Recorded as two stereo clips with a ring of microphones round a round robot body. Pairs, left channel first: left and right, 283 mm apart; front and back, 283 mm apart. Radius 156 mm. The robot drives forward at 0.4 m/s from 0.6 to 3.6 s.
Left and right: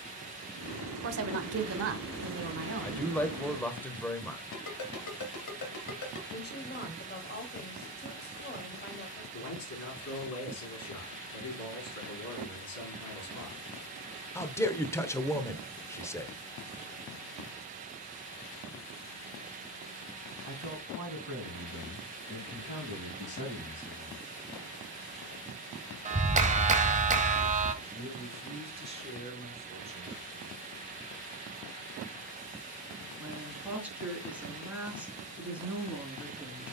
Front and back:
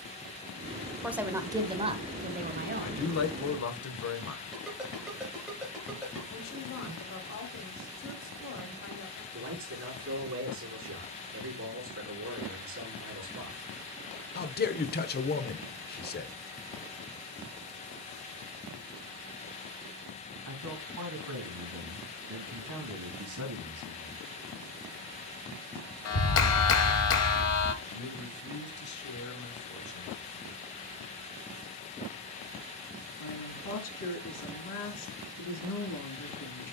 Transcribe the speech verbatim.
Of course, I would not give them up because they were my own. I do like Lord Lufton very much. And choose on, above all things, to explore and find out. Blanks did not throw away a single shot. Every ball struck a warrior in some final spot. How dare you touch a woman, she said. I felt quite afraid of you then, and confounded and suddenly myself. You refused to share my fortune. My culture is a last, it is no longer in me.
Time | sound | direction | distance
1.0 | a woman speaking | 95° right | 1.1 m
2.8 | a man speaking | 5° left | 1.5 m
4.5 | a ringtone | 90° left | 2.5 m
6.3 | a woman speaking | 40° left | 2.0 m
9.3 | a man speaking | 130° left | 4 m
14.3 | a man speaking | 15° left | 0.9 m
20.4 | a man speaking | 145° left | 3.5 m
26.1 | a clap | 25° right | 1.5 m
27.8 | a man speaking | 20° right | 3.5 m
33.2 | a woman speaking | 5° right | 4 m